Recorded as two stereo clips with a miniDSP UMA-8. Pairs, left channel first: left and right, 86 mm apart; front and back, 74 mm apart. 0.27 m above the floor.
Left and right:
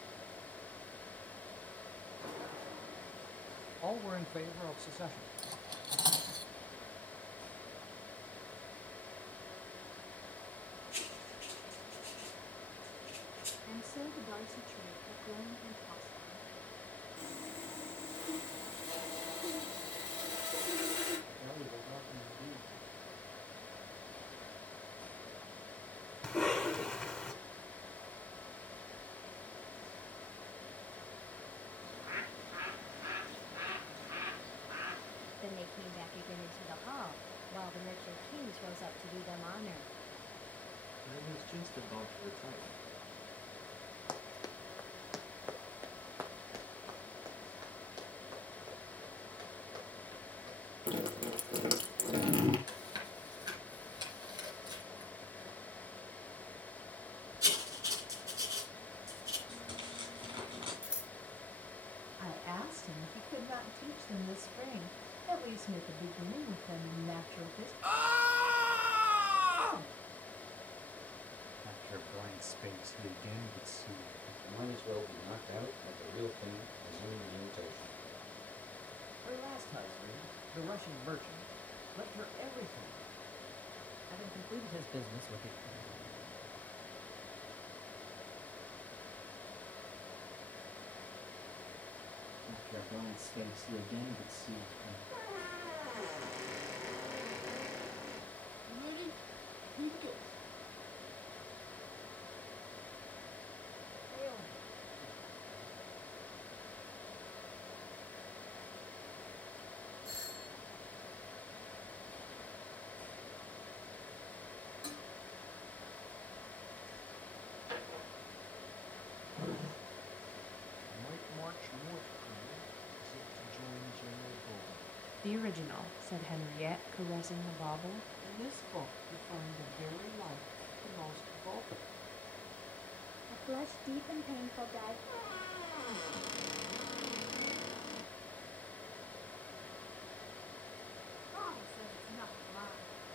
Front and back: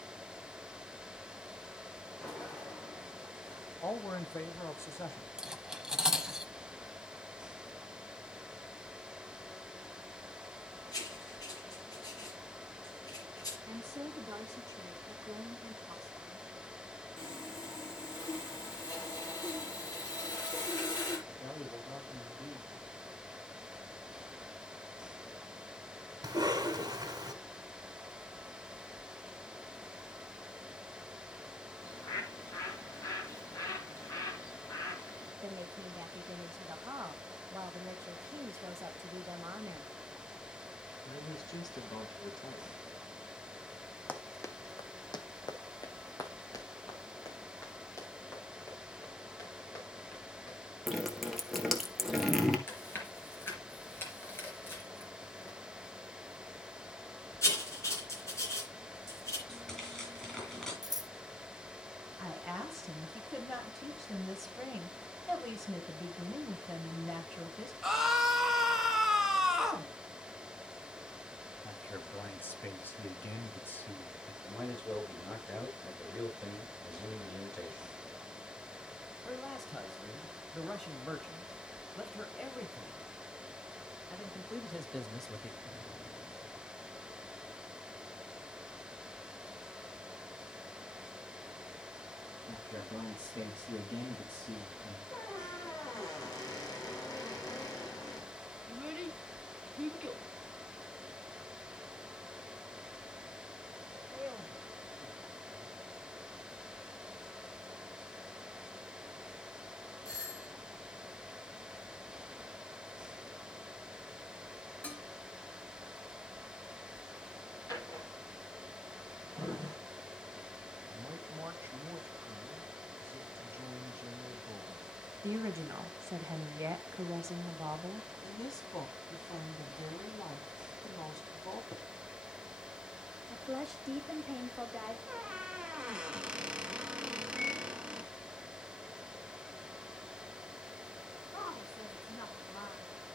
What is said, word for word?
All were in favor of secession. And so the Darcy trade had grown and prospered. Valuable document indeed. Then they came back again into the hall, while the merchant kings rose up to do them honor. Then his kinston gone to retire. Teach them this spring. At least make a beginning with them in natural history. Ah! After a blank space, he again could see. Might as well be knocked out like a real thing as in an imitation. Her last husband, the Russian merchant, left her everything. Having completed his business with the After a blank space, he again could see. Ready? We go. The original, said Henriette, caressing the bauble. In this book you find the very life of the most vulgar. A flush deep and painful dive. Father says it's not mine.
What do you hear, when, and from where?
2.2 s a sliding door: 65° right, 8 m
3.8 s a man speaking: 15° left, 1.2 m
5.4 s cutlery clinking: 100° right, 0.9 m
10.9 s writing: 30° right, 4 m
13.7 s a woman speaking: 175° right, 1.7 m
17.2 s sawing: 45° right, 4.5 m
21.3 s a man speaking: 50° right, 6.5 m
26.2 s a cough: 165° left, 2.0 m
31.8 s a bird: 40° right, 3.5 m
35.4 s a woman speaking: 160° right, 1.3 m
41.0 s a man speaking: 20° left, 2.5 m
44.1 s running footsteps: 70° left, 1.0 m; by 50.6 s 50° right, 6.5 m
50.9 s dripping: 90° right, 1.5 m
52.7 s chewing: 55° right, 3.5 m
57.4 s writing: 45° right, 3 m
59.5 s tearing paper: 75° right, 5 m
60.8 s scissors: 170° right, 1.7 m
62.2 s a woman speaking: 85° right, 1.6 m
67.8 s a scream: 110° right, 1.3 m
71.6 s a man speaking: 50° right, 1.2 m
74.4 s a man speaking: 75° right, 5 m
79.2 s a man speaking: 80° right, 1.4 m
84.1 s a man speaking: 75° right, 0.9 m
85.7 s an explosion: 35° right, 3.5 m
92.5 s a man speaking: 55° right, 4 m
95.1 s a squeak: 30° right, 3 m
98.7 s a child speaking: 100° right, 1.4 m
104.1 s a man speaking: 130° left, 1.5 m
110.0 s a doorbell: 40° right, 4.5 m
114.8 s dishes clattering: 70° right, 2 m
117.7 s a drawer: 45° right, 4.5 m
120.9 s a man speaking: 160° left, 1.2 m
125.2 s a woman speaking: 175° left, 1.1 m
128.2 s a woman speaking: 20° right, 1.6 m
131.7 s footsteps: 50° right, 3 m
133.3 s a woman speaking: 90° right, 1.0 m
135.1 s a squeak: 105° left, 0.8 m
137.4 s a microwave: 85° right, 3 m
141.3 s a woman speaking: 30° left, 2.5 m